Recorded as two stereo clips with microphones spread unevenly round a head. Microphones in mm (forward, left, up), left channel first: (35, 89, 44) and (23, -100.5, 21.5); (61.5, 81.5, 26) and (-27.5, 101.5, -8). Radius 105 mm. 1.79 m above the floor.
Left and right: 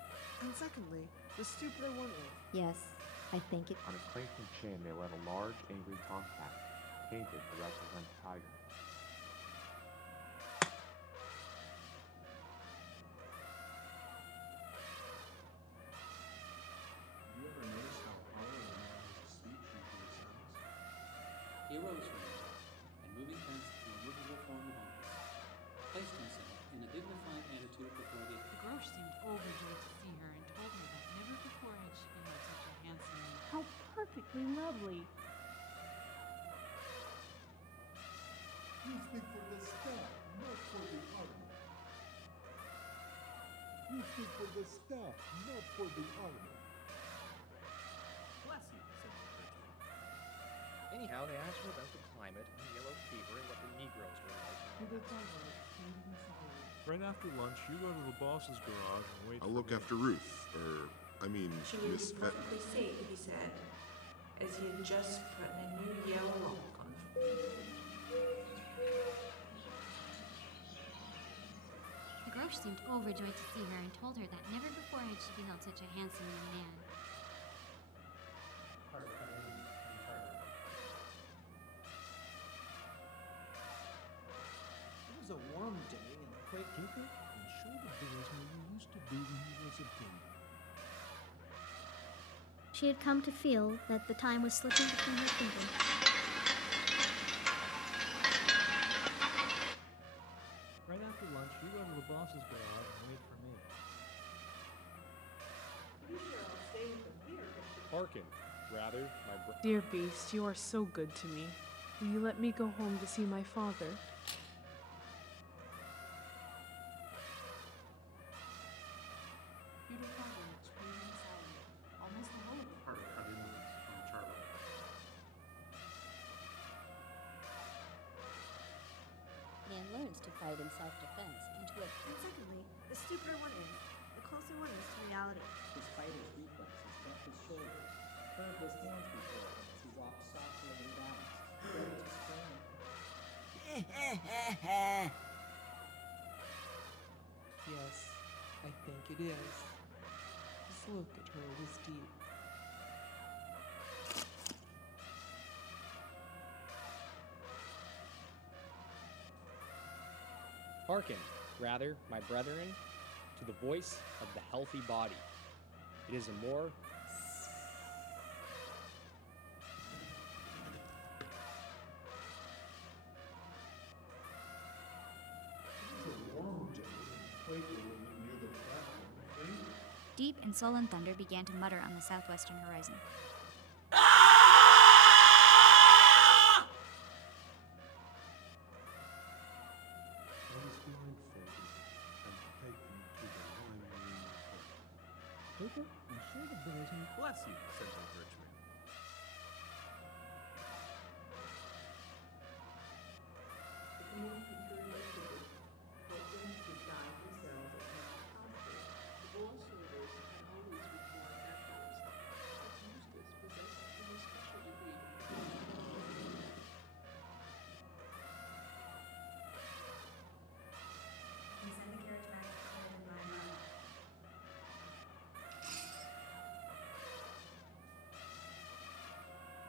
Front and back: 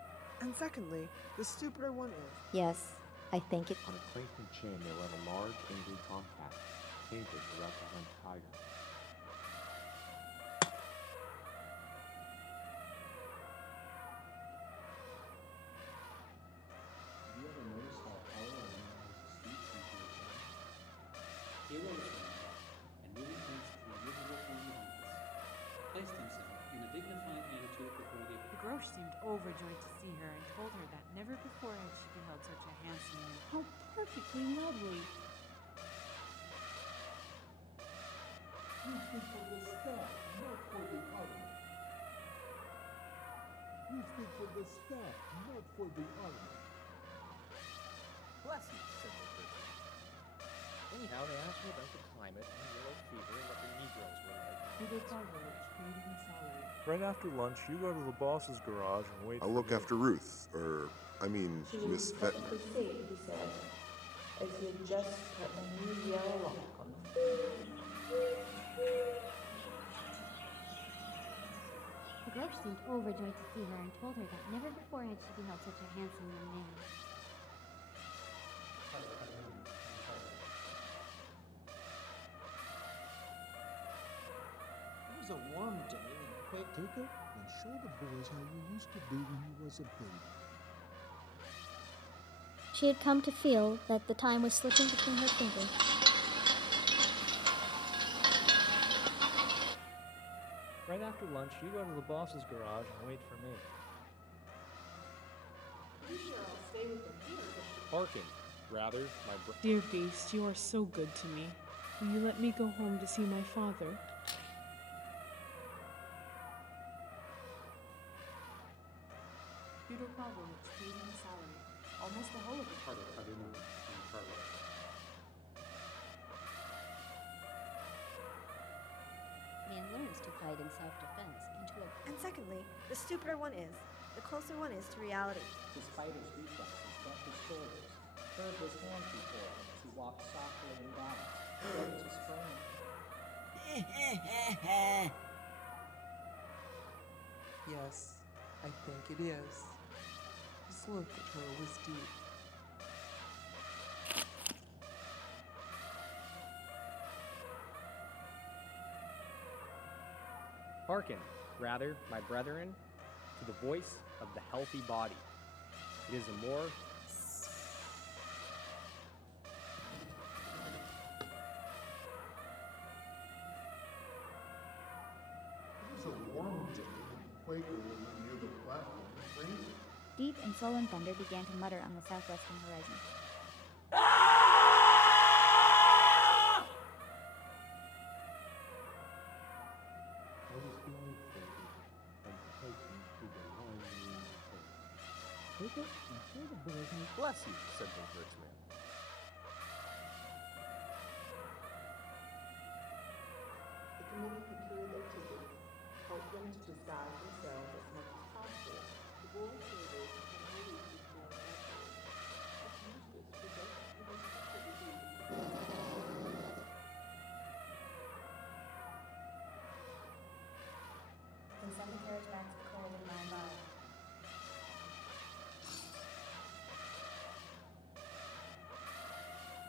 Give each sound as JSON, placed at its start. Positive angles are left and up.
{"t": 0.4, "sound": "a woman speaking", "azimuth_deg": 100, "distance_m": 0.7}
{"t": 2.5, "sound": "a woman speaking", "azimuth_deg": 70, "distance_m": 0.7}
{"t": 3.8, "sound": "a man speaking", "azimuth_deg": -10, "distance_m": 1.5}
{"t": 10.6, "sound": "chopping", "azimuth_deg": 0, "distance_m": 0.9}
{"t": 17.3, "sound": "a man speaking", "azimuth_deg": -70, "distance_m": 4.0}
{"t": 21.7, "sound": "a man speaking", "azimuth_deg": -160, "distance_m": 4.0}
{"t": 28.5, "sound": "a woman speaking", "azimuth_deg": 100, "distance_m": 1.4}
{"t": 33.5, "sound": "a woman speaking", "azimuth_deg": 180, "distance_m": 0.8}
{"t": 38.8, "sound": "a man speaking", "azimuth_deg": -145, "distance_m": 4.0}
{"t": 43.9, "sound": "a man speaking", "azimuth_deg": -40, "distance_m": 1.3}
{"t": 48.4, "sound": "a man speaking", "azimuth_deg": 110, "distance_m": 3.0}
{"t": 50.9, "sound": "a man speaking", "azimuth_deg": 5, "distance_m": 1.5}
{"t": 54.8, "sound": "a woman speaking", "azimuth_deg": 45, "distance_m": 2.5}
{"t": 56.9, "sound": "a man speaking", "azimuth_deg": 95, "distance_m": 0.6}
{"t": 59.4, "sound": "a man speaking", "azimuth_deg": 100, "distance_m": 0.6}
{"t": 61.6, "sound": "a woman speaking", "azimuth_deg": -115, "distance_m": 8.0}
{"t": 67.2, "sound": "a bird", "azimuth_deg": 45, "distance_m": 2.0}
{"t": 72.3, "sound": "a woman speaking", "azimuth_deg": -90, "distance_m": 2.0}
{"t": 78.9, "sound": "a man speaking", "azimuth_deg": 150, "distance_m": 9.0}
{"t": 85.1, "sound": "a man speaking", "azimuth_deg": 150, "distance_m": 3.0}
{"t": 86.7, "sound": "a man speaking", "azimuth_deg": 110, "distance_m": 1.0}
{"t": 92.7, "sound": "a woman speaking", "azimuth_deg": 125, "distance_m": 0.6}
{"t": 94.7, "sound": "a chime", "azimuth_deg": 165, "distance_m": 1.3}
{"t": 100.9, "sound": "a man speaking", "azimuth_deg": 75, "distance_m": 1.3}
{"t": 106.0, "sound": "a woman speaking", "azimuth_deg": 145, "distance_m": 7.5}
{"t": 107.9, "sound": "a man speaking", "azimuth_deg": 140, "distance_m": 0.7}
{"t": 109.6, "sound": "a woman speaking", "azimuth_deg": 175, "distance_m": 0.6}
{"t": 114.1, "sound": "a crack", "azimuth_deg": 25, "distance_m": 6.5}
{"t": 119.9, "sound": "a woman speaking", "azimuth_deg": 100, "distance_m": 3.5}
{"t": 122.9, "sound": "a man speaking", "azimuth_deg": -110, "distance_m": 5.0}
{"t": 129.7, "sound": "a woman speaking", "azimuth_deg": -30, "distance_m": 1.5}
{"t": 132.1, "sound": "a woman speaking", "azimuth_deg": 75, "distance_m": 2.0}
{"t": 135.8, "sound": "a man speaking", "azimuth_deg": 135, "distance_m": 3.5}
{"t": 141.6, "sound": "a gasp", "azimuth_deg": 70, "distance_m": 9.0}
{"t": 143.6, "sound": "laughter", "azimuth_deg": 175, "distance_m": 1.0}
{"t": 147.7, "sound": "a woman speaking", "azimuth_deg": 35, "distance_m": 1.5}
{"t": 154.1, "sound": "scissors", "azimuth_deg": 65, "distance_m": 1.3}
{"t": 160.9, "sound": "a man speaking", "azimuth_deg": -40, "distance_m": 0.6}
{"t": 167.1, "sound": "whispering", "azimuth_deg": 115, "distance_m": 5.0}
{"t": 169.8, "sound": "writing", "azimuth_deg": 125, "distance_m": 3.5}
{"t": 171.2, "sound": "a drawer", "azimuth_deg": 120, "distance_m": 3.0}
{"t": 175.8, "sound": "a man speaking", "azimuth_deg": 35, "distance_m": 9.0}
{"t": 180.2, "sound": "a woman speaking", "azimuth_deg": -85, "distance_m": 0.6}
{"t": 183.9, "sound": "a scream", "azimuth_deg": -75, "distance_m": 0.7}
{"t": 190.5, "sound": "a man speaking", "azimuth_deg": -75, "distance_m": 1.7}
{"t": 195.6, "sound": "a man speaking", "azimuth_deg": -65, "distance_m": 0.8}
{"t": 197.2, "sound": "a man speaking", "azimuth_deg": 115, "distance_m": 1.3}
{"t": 204.0, "sound": "a woman speaking", "azimuth_deg": 125, "distance_m": 6.0}
{"t": 209.2, "sound": "a woman speaking", "azimuth_deg": -65, "distance_m": 6.5}
{"t": 215.2, "sound": "tape being pulled", "azimuth_deg": 115, "distance_m": 1.8}
{"t": 221.5, "sound": "a woman speaking", "azimuth_deg": 125, "distance_m": 8.5}
{"t": 225.5, "sound": "a dropped coin", "azimuth_deg": -45, "distance_m": 3.5}